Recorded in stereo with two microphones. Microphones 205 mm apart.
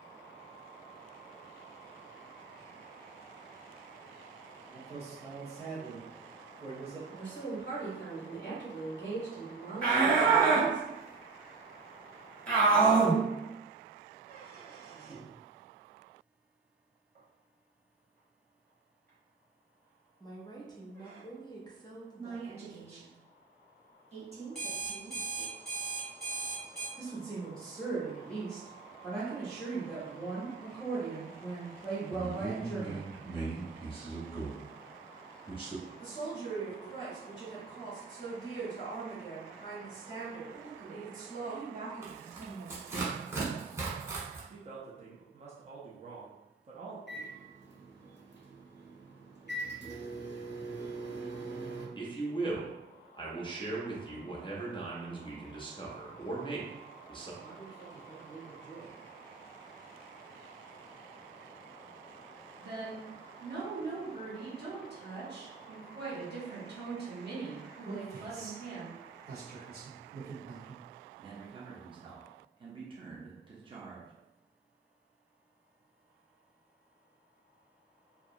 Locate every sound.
4.7 s a man speaking: 30° right (ahead or behind), 1.2 m
7.1 s a woman speaking: 45° left (ahead or behind), 0.7 m
9.8 s a shout: 5° left (ahead or behind), 0.8 m
14.3 s a squeak: 45° right (ahead or behind), 1.0 m
20.2 s a woman speaking: 20° left (ahead or behind), 0.5 m
22.2 s a woman speaking: 30° right (ahead or behind), 1.2 m
24.6 s an alarm clock: centre (ahead or behind), 0.8 m
27.0 s a woman speaking: 5° left (ahead or behind), 0.7 m
32.1 s a man speaking: 25° left (ahead or behind), 1.1 m
36.0 s a woman speaking: 20° left (ahead or behind), 1.1 m
40.5 s a woman speaking: 40° right (ahead or behind), 1.1 m
42.0 s tearing paper: 15° right (ahead or behind), 0.8 m
44.5 s a man speaking: 35° right (ahead or behind), 0.5 m
47.1 s a microwave: 55° left (ahead or behind), 0.7 m
52.0 s a man speaking: 25° left (ahead or behind), 0.5 m
57.4 s a man speaking: 45° left (ahead or behind), 0.7 m
62.6 s a woman speaking: 55° right (ahead or behind), 1.1 m
67.8 s a man speaking: 50° right (ahead or behind), 1.8 m
71.2 s a man speaking: 25° right (ahead or behind), 0.6 m